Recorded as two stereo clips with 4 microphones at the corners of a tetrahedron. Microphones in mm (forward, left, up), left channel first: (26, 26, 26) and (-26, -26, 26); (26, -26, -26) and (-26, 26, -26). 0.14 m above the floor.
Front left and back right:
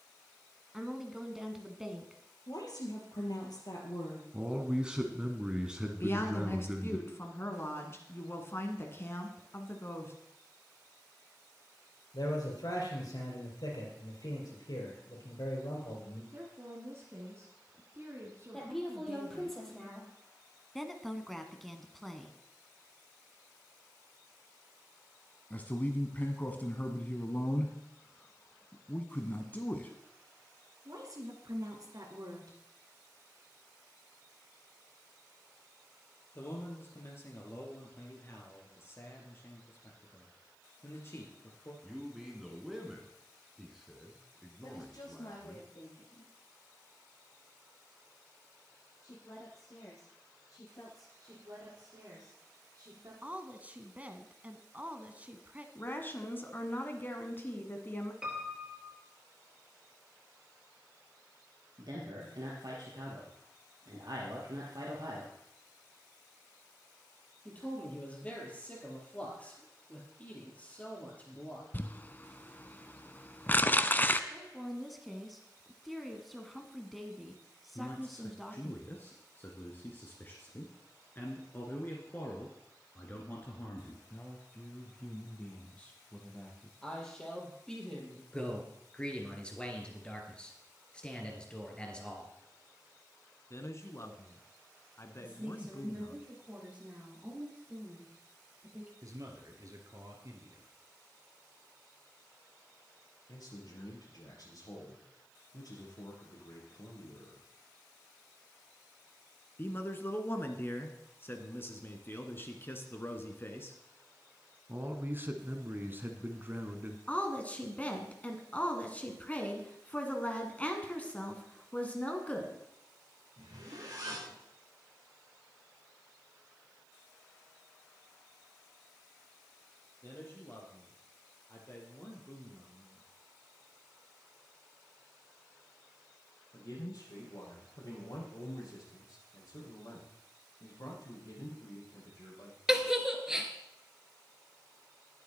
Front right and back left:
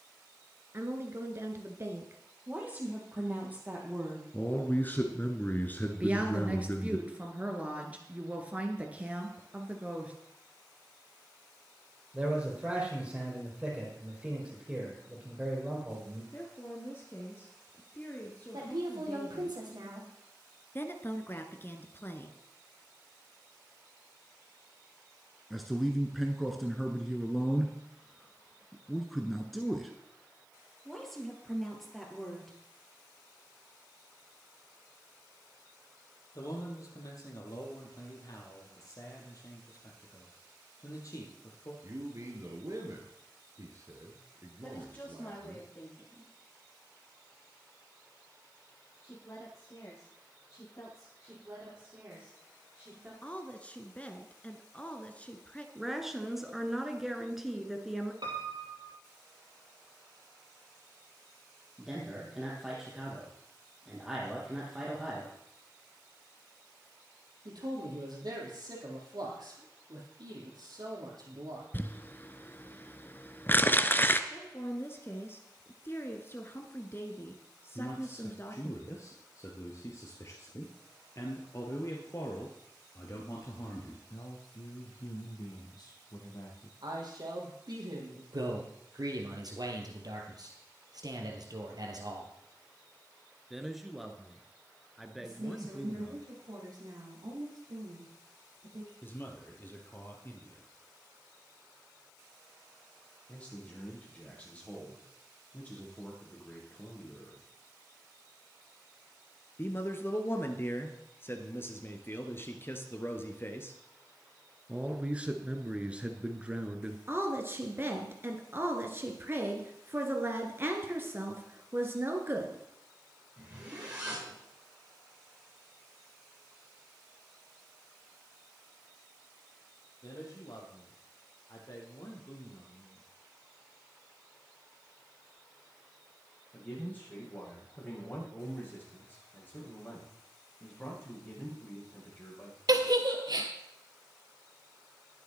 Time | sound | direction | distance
0.7 | a woman speaking | 145° left | 1.5 m
2.5 | a woman speaking | 70° left | 3.5 m
4.3 | a man speaking | 70° right | 1.3 m
6.0 | a woman speaking | 75° left | 2.0 m
12.1 | a man speaking | 60° left | 4.5 m
16.3 | a woman speaking | 100° right | 1.9 m
18.5 | a woman speaking | 130° left | 4.5 m
20.8 | a woman speaking | 40° right | 1.3 m
25.5 | a man speaking | 45° left | 1.0 m
30.9 | a woman speaking | 130° right | 3 m
36.4 | a man speaking | 10° right | 3 m
41.8 | a man speaking | 140° left | 1.7 m
44.6 | a woman speaking | 15° left | 8.5 m
49.0 | a woman speaking | 10° left | 7.5 m
51.2 | a woman speaking | 160° right | 7 m
53.2 | a woman speaking | 95° right | 1.2 m
55.8 | a woman speaking | 50° left | 1.4 m
58.2 | a piano | 145° left | 2.5 m
61.8 | a man speaking | 145° right | 4 m
67.5 | a man speaking | 115° left | 4.5 m
71.7 | crumpling | 5° right | 0.6 m
74.3 | a woman speaking | 45° right | 1.4 m
77.8 | a man speaking | 10° right | 1.8 m
84.1 | a man speaking | 25° right | 4 m
86.8 | a woman speaking | 125° left | 4.5 m
88.3 | a man speaking | 120° left | 2.5 m
93.5 | a man speaking | 50° left | 1.3 m
95.2 | a woman speaking | 155° left | 5.5 m
99.0 | a man speaking | 105° right | 2.5 m
103.3 | a man speaking | 25° left | 4.5 m
109.6 | a man speaking | straight ahead | 1.6 m
114.7 | a man speaking | 165° right | 1.3 m
117.1 | a woman speaking | 105° left | 1.8 m
123.4 | a zipper | 160° right | 6.5 m
130.0 | a man speaking | 10° right | 3.5 m
136.5 | a man speaking | 20° left | 6 m
142.7 | a giggle | 145° left | 1.4 m